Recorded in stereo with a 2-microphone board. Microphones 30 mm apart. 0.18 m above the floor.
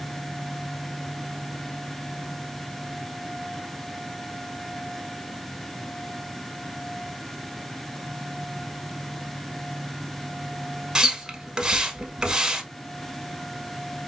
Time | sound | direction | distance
10.9 | a splash | 20° right (ahead or behind) | 0.7 m